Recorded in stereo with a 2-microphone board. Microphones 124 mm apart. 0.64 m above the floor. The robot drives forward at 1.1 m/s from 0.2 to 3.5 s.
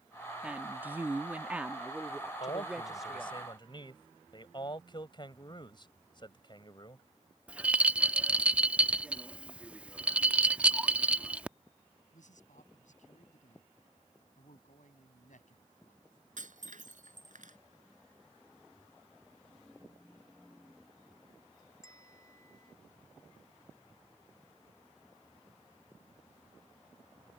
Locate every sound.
0.4 s a woman speaking: 10° right (ahead or behind); by 3.4 s 5° right (ahead or behind)
2.4 s a man speaking: 50° left (ahead or behind); by 7.0 s 35° left (ahead or behind)
7.5 s a rattle: 10° right (ahead or behind)
12.1 s a man speaking: 80° left
16.4 s breaking glass: 80° right
21.8 s a bell: 25° left (ahead or behind)